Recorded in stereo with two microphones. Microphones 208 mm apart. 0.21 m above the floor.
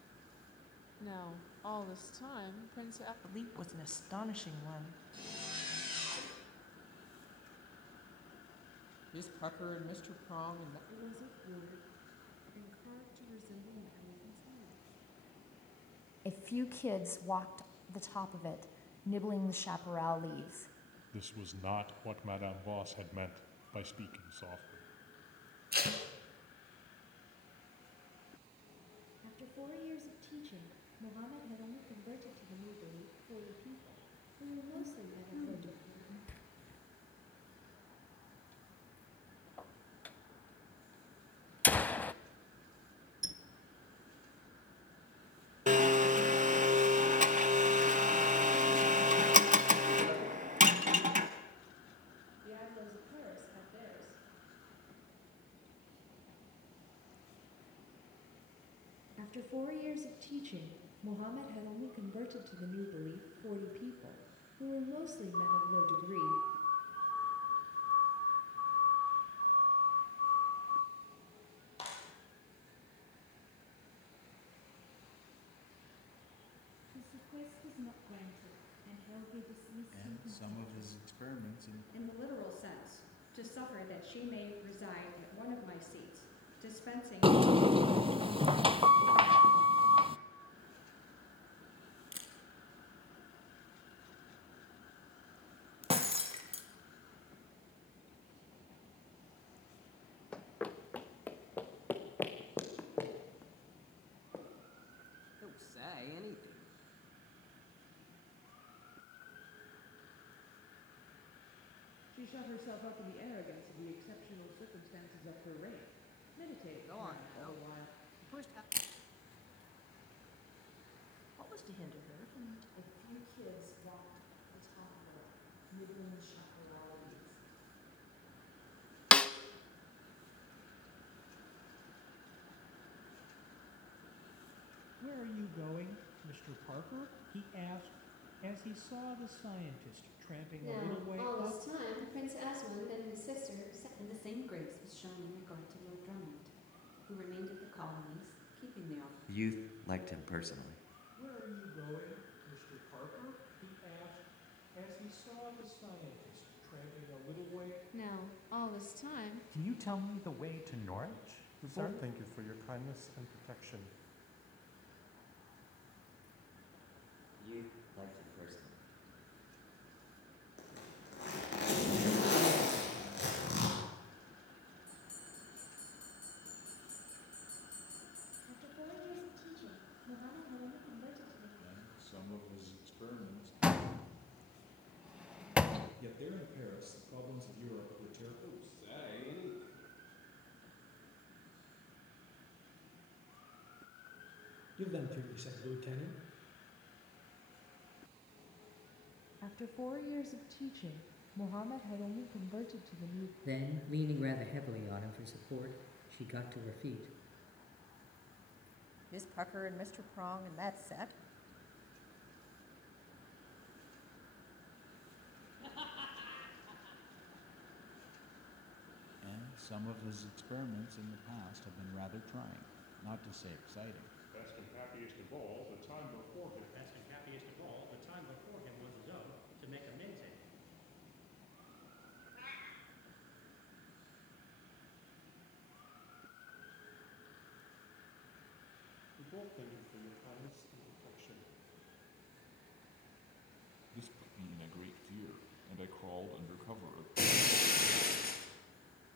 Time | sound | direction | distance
1.0 | a woman speaking | 20° left (ahead or behind) | 1.1 m
3.2 | a woman speaking | 5° left (ahead or behind) | 1.8 m
5.1 | a zipper | 25° right (ahead or behind) | 6.5 m
9.1 | a woman speaking | 25° left (ahead or behind) | 2.0 m
10.9 | a woman speaking | 65° right (ahead or behind) | 3 m
16.2 | a woman speaking | 10° left (ahead or behind) | 1.3 m
21.1 | a man speaking | 35° right (ahead or behind) | 1.1 m
25.7 | tape being pulled | 50° right (ahead or behind) | 2.5 m
29.2 | a woman speaking | 30° right (ahead or behind) | 3.5 m
34.7 | a woman speaking | 55° left (ahead or behind) | 5 m
36.3 | a door slam | 10° left (ahead or behind) | 0.7 m
43.2 | a squeak | 75° right (ahead or behind) | 1.0 m
45.7 | a blender | 40° right (ahead or behind) | 1.0 m
52.4 | a woman speaking | 35° right (ahead or behind) | 6 m
59.2 | a woman speaking | 35° right (ahead or behind) | 4 m
65.3 | a siren | 70° right (ahead or behind) | 6.5 m
71.8 | a clap | 30° left (ahead or behind) | 6 m
76.9 | a woman speaking | 30° right (ahead or behind) | 3 m
79.9 | a man speaking | 45° left (ahead or behind) | 2.5 m
81.9 | a woman speaking | 65° left (ahead or behind) | 5 m
87.2 | a sliding door | 25° right (ahead or behind) | 0.5 m
92.1 | a camera shutter | 75° right (ahead or behind) | 2.0 m
95.8 | breaking glass | 30° right (ahead or behind) | 1.8 m
100.3 | running footsteps | 5° left (ahead or behind) | 1.1 m
105.4 | a man speaking | 15° right (ahead or behind) | 1.8 m
112.1 | a woman speaking | 40° left (ahead or behind) | 2.5 m
116.9 | a man speaking | centre (ahead or behind) | 2.5 m
118.7 | a camera shutter | 40° right (ahead or behind) | 1.4 m
121.4 | a woman speaking | 5° left (ahead or behind) | 3 m
122.8 | a woman speaking | 75° left (ahead or behind) | 9 m
129.1 | a snare drum | 5° left (ahead or behind) | 0.7 m
135.0 | a man speaking | 40° right (ahead or behind) | 1.3 m
140.6 | a woman speaking | 40° right (ahead or behind) | 8.5 m
144.0 | a woman speaking | centre (ahead or behind) | 8.5 m
149.3 | a man speaking | 50° left (ahead or behind) | 1.7 m
151.2 | a man speaking | 15° left (ahead or behind) | 8 m
157.9 | a woman speaking | 40° left (ahead or behind) | 1.8 m
159.5 | a man speaking | 15° left (ahead or behind) | 1.7 m
161.6 | a man speaking | 15° right (ahead or behind) | 1.3 m
167.4 | a man speaking | 25° right (ahead or behind) | 7 m
170.6 | a zipper | 55° left (ahead or behind) | 6.5 m
174.9 | a bell | 5° left (ahead or behind) | 7.5 m
178.5 | a woman speaking | 55° right (ahead or behind) | 8 m
181.6 | a man speaking | 30° left (ahead or behind) | 5.5 m
183.6 | a door slam | 5° right (ahead or behind) | 1.0 m
186.0 | a man speaking | 50° right (ahead or behind) | 5 m
188.4 | a man speaking | 35° left (ahead or behind) | 7 m
194.8 | a man speaking | 30° right (ahead or behind) | 5 m
199.4 | a woman speaking | 15° left (ahead or behind) | 1.6 m
203.4 | a man speaking | 55° right (ahead or behind) | 3 m
209.1 | a woman speaking | 10° right (ahead or behind) | 1.2 m
215.6 | laughter | 25° right (ahead or behind) | 6.5 m
219.2 | a man speaking | 30° right (ahead or behind) | 1.1 m
224.3 | a man speaking | 35° left (ahead or behind) | 6.5 m
226.7 | a man speaking | 75° right (ahead or behind) | 5 m
232.3 | a cat meowing | 45° right (ahead or behind) | 4 m
239.2 | a man speaking | 30° left (ahead or behind) | 6 m
243.9 | a man speaking | 35° right (ahead or behind) | 1.8 m
247.2 | breaking glass | 45° left (ahead or behind) | 2.5 m